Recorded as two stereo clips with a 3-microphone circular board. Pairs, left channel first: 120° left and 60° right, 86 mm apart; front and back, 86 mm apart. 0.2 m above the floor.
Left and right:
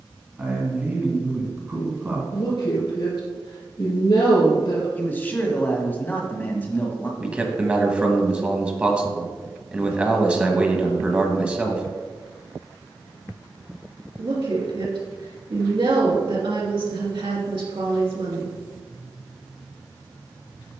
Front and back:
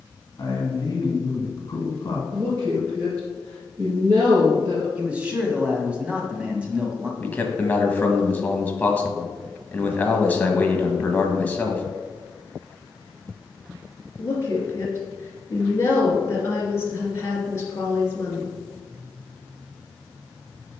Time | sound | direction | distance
0.4 | a man speaking | 5° right | 2 m
2.3 | a woman speaking | 140° left | 3 m
5.0 | a man speaking | 130° left | 1.6 m
7.2 | a man speaking | 10° right | 1.1 m
14.2 | a woman speaking | 55° right | 2.5 m